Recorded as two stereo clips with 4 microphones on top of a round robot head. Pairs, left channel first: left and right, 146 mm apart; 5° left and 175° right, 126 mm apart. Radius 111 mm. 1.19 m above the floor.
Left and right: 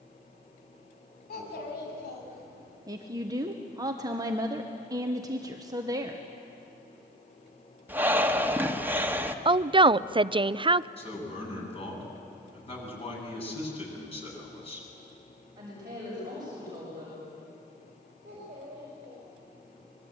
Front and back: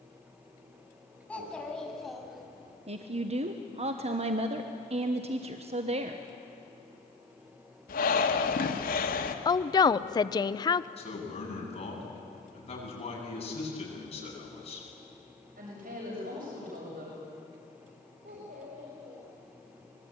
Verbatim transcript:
That's everything. If you do, I'll tell my mother and the teacher, so there. Oh, don't, said Jane. How? So Bernard thought, and that was why he assisted him, said Alice. And the tale is also a moral.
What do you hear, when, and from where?
1.3 s a child speaking: 80° left, 6.5 m; by 2.8 s 100° left, 5.5 m
2.9 s a woman speaking: 155° right, 1.0 m
7.9 s breathing: 15° right, 1.4 m
9.4 s a woman speaking: 45° right, 0.6 m
11.0 s a man speaking: 40° left, 8.5 m
15.6 s a woman speaking: 160° right, 7 m
18.2 s a child speaking: 150° right, 4.5 m